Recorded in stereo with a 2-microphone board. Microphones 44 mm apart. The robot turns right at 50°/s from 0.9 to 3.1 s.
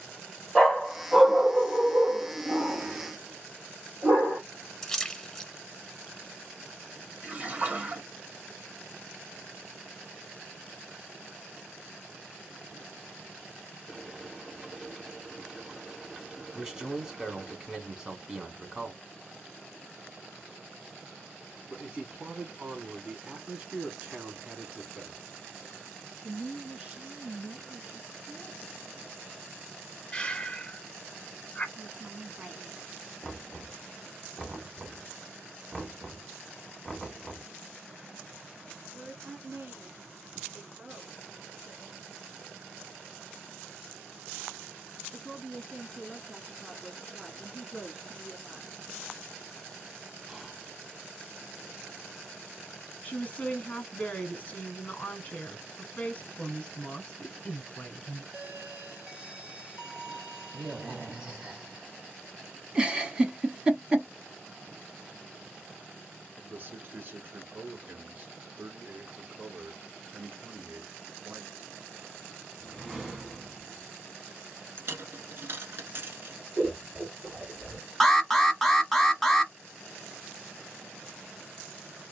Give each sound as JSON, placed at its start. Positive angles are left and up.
{"t": 0.6, "sound": "a dog barking", "side_deg": 10, "distance_m": 1.4}
{"t": 4.8, "sound": "a splash", "side_deg": 10, "distance_m": 0.8}
{"t": 7.2, "sound": "a splash", "side_deg": -35, "distance_m": 2.0}
{"t": 13.9, "sound": "boiling", "side_deg": -15, "distance_m": 1.4}
{"t": 16.6, "sound": "a man speaking", "side_deg": -15, "distance_m": 1.1}
{"t": 21.7, "sound": "a man speaking", "side_deg": -20, "distance_m": 1.2}
{"t": 26.2, "sound": "a woman speaking", "side_deg": -25, "distance_m": 2.0}
{"t": 30.1, "sound": "breathing", "side_deg": 20, "distance_m": 0.7}
{"t": 31.8, "sound": "a woman speaking", "side_deg": -35, "distance_m": 1.8}
{"t": 33.2, "sound": "knocking", "side_deg": -5, "distance_m": 1.0}
{"t": 38.9, "sound": "a woman speaking", "side_deg": -45, "distance_m": 2.0}
{"t": 45.1, "sound": "a woman speaking", "side_deg": 0, "distance_m": 1.6}
{"t": 50.3, "sound": "whispering", "side_deg": -5, "distance_m": 1.0}
{"t": 53.0, "sound": "a woman speaking", "side_deg": 35, "distance_m": 1.3}
{"t": 56.4, "sound": "a woman speaking", "side_deg": 25, "distance_m": 1.3}
{"t": 58.3, "sound": "a doorbell", "side_deg": -25, "distance_m": 2.5}
{"t": 62.8, "sound": "a giggle", "side_deg": -20, "distance_m": 0.9}
{"t": 66.4, "sound": "a man speaking", "side_deg": -50, "distance_m": 1.6}
{"t": 72.6, "sound": "a whoosh", "side_deg": -10, "distance_m": 1.5}
{"t": 74.8, "sound": "a dropped coin", "side_deg": -55, "distance_m": 0.8}
{"t": 76.6, "sound": "scissors", "side_deg": -20, "distance_m": 1.5}
{"t": 78.0, "sound": "an alarm", "side_deg": 5, "distance_m": 0.9}